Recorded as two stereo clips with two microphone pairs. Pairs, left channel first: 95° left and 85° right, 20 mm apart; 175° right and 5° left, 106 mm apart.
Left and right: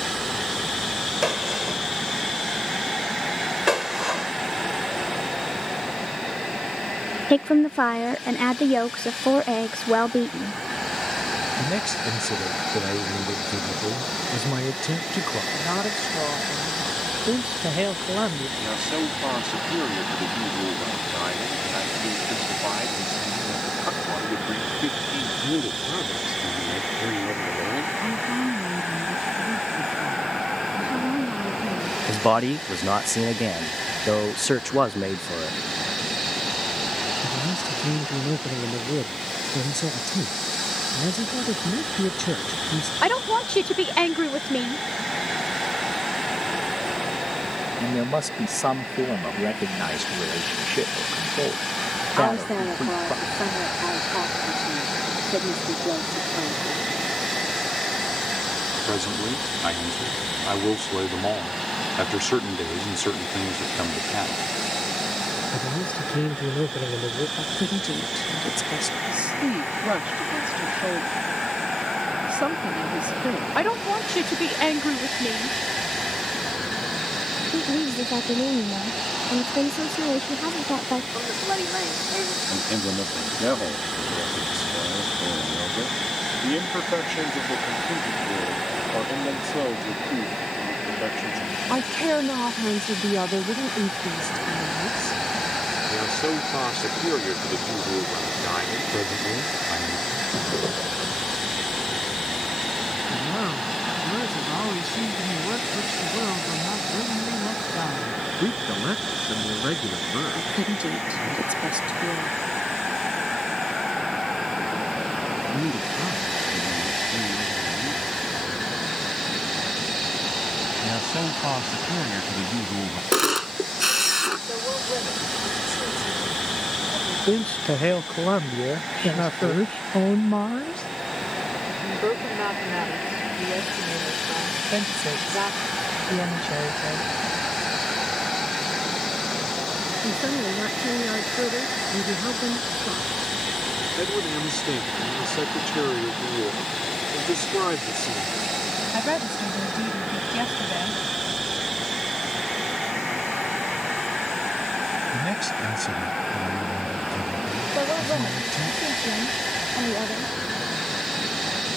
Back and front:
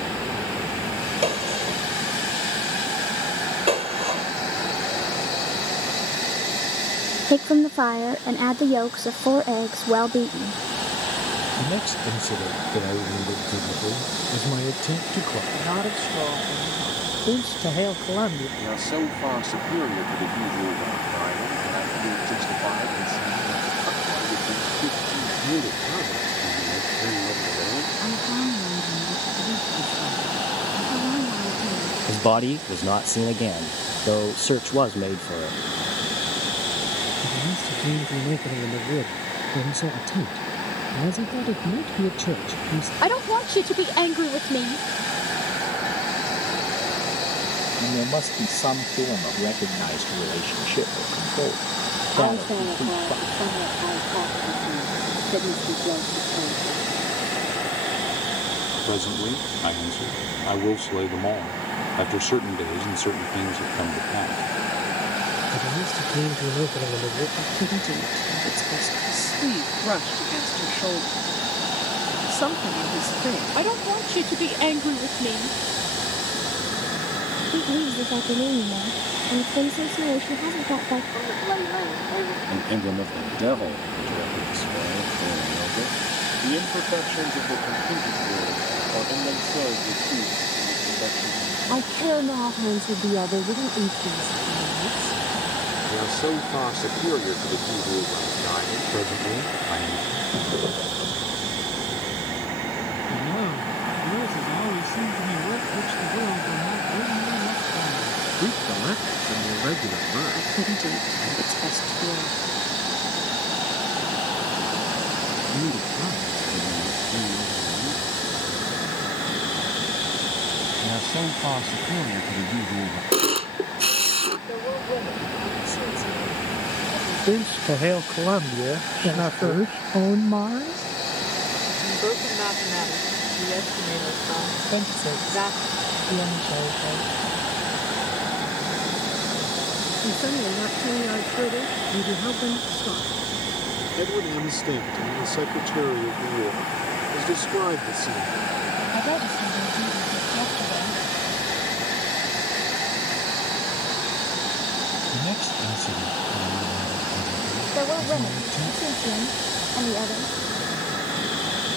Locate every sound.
1.2 s a gunshot: 10° right
7.3 s a woman speaking: 60° left
11.6 s a man speaking: 160° left
15.5 s a woman speaking: 50° left
17.3 s a man speaking: 125° right
18.6 s a man speaking: 40° right
25.4 s a man speaking: 110° right
28.0 s a woman speaking: 65° right
32.1 s a man speaking: 175° left
37.2 s a man speaking: 170° left
43.0 s a woman speaking: 140° left
47.8 s a man speaking: 165° right
52.2 s a woman speaking: straight ahead
58.9 s a man speaking: 175° right
65.5 s a man speaking: 95° left
67.4 s a woman speaking: 175° left
69.1 s a woman speaking: 85° right
73.5 s a woman speaking: 25° left
77.5 s a woman speaking: 25° left
81.1 s a woman speaking: 125° right
82.5 s a man speaking: 15° right
86.4 s a man speaking: 5° right
91.7 s a woman speaking: 45° left
95.9 s a man speaking: 140° left
98.9 s a man speaking: 115° left
100.3 s a drawer: 15° right
103.1 s a man speaking: 175° right
108.4 s a man speaking: 60° right
110.3 s a woman speaking: 75° right
115.5 s a man speaking: 40° right
120.8 s a man speaking: 40° right
123.1 s a camera shutter: 5° right
124.5 s a woman speaking: 155° right
127.3 s a man speaking: 85° left
129.0 s a woman speaking: 65° left
131.8 s a woman speaking: 75° right
134.7 s a woman speaking: 140° right
140.0 s a woman speaking: 115° right
144.0 s a man speaking: 45° left
148.9 s a woman speaking: 145° right
155.1 s a man speaking: 175° right
157.8 s a woman speaking: 90° right